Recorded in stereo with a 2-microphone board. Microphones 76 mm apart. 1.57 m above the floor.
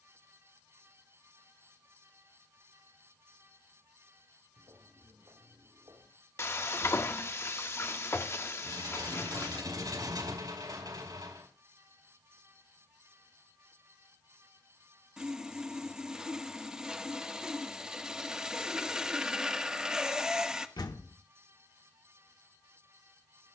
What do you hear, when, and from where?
4.6 s footsteps: 50° right (ahead or behind), 4 m; by 6.1 s 65° right (ahead or behind), 3.5 m
6.4 s frying: 40° left (ahead or behind), 1.4 m
8.6 s dishes clattering: 70° right (ahead or behind), 4.5 m
15.2 s sawing: 10° right (ahead or behind), 1.1 m
20.8 s a door slam: 75° left (ahead or behind), 1.4 m